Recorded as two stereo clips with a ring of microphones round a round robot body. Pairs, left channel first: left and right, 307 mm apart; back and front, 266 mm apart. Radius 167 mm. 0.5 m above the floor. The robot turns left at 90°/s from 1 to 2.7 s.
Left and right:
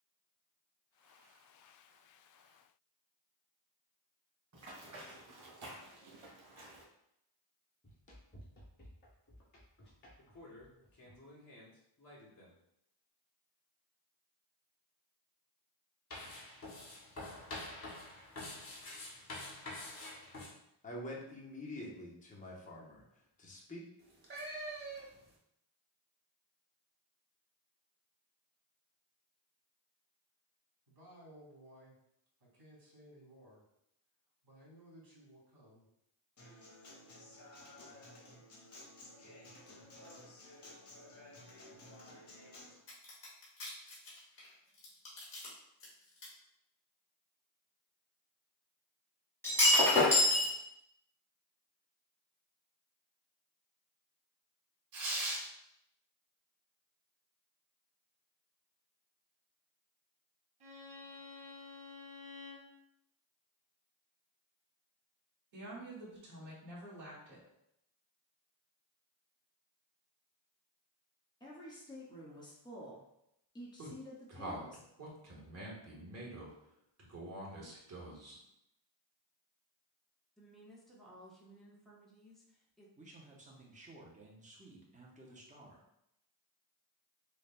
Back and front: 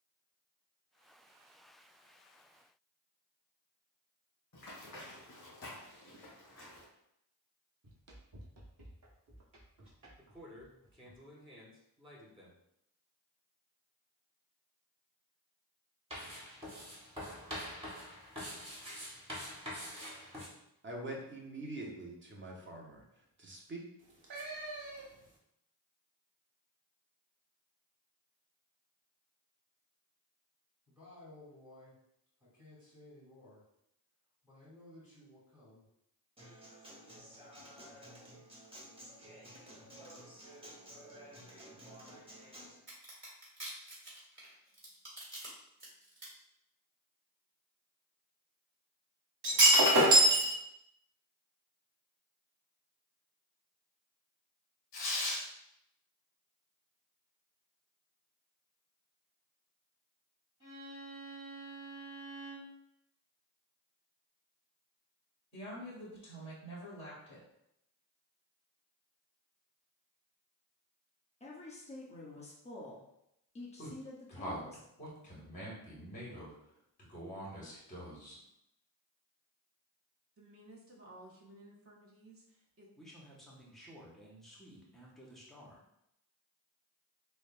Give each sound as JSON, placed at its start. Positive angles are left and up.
{"t": 4.5, "sound": "running footsteps", "azimuth_deg": -140, "distance_m": 1.9}
{"t": 7.8, "sound": "running footsteps", "azimuth_deg": 20, "distance_m": 0.8}
{"t": 10.2, "sound": "a man speaking", "azimuth_deg": 70, "distance_m": 2.0}
{"t": 16.1, "sound": "writing", "azimuth_deg": 65, "distance_m": 1.7}
{"t": 20.8, "sound": "a man speaking", "azimuth_deg": 30, "distance_m": 1.0}
{"t": 24.0, "sound": "a cat meowing", "azimuth_deg": -30, "distance_m": 0.7}
{"t": 30.9, "sound": "a man speaking", "azimuth_deg": -85, "distance_m": 2.0}
{"t": 36.4, "sound": "a guitar", "azimuth_deg": 65, "distance_m": 1.3}
{"t": 42.9, "sound": "a crack", "azimuth_deg": 45, "distance_m": 1.9}
{"t": 49.4, "sound": "breaking glass", "azimuth_deg": 5, "distance_m": 1.2}
{"t": 54.9, "sound": "tearing paper", "azimuth_deg": -120, "distance_m": 1.4}
{"t": 60.6, "sound": "a violin", "azimuth_deg": -80, "distance_m": 1.7}
{"t": 65.5, "sound": "a woman speaking", "azimuth_deg": -110, "distance_m": 1.9}
{"t": 71.4, "sound": "a woman speaking", "azimuth_deg": 150, "distance_m": 1.2}
{"t": 73.8, "sound": "a man speaking", "azimuth_deg": -120, "distance_m": 1.4}
{"t": 80.4, "sound": "a woman speaking", "azimuth_deg": 0, "distance_m": 1.1}
{"t": 83.0, "sound": "a man speaking", "azimuth_deg": -95, "distance_m": 0.8}